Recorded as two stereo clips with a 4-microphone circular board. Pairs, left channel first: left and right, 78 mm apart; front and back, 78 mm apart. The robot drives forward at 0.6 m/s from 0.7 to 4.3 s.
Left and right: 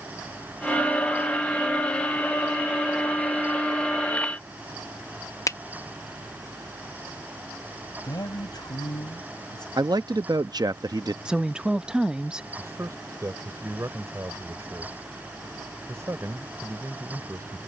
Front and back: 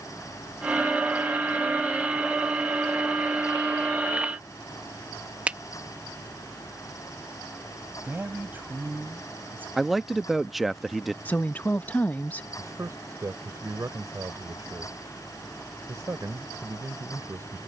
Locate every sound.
5.5 s a finger snap: 110° left
8.0 s a man speaking: 115° left
9.8 s a man speaking: 90° right
11.2 s a woman speaking: 25° right
12.6 s a man speaking: 135° right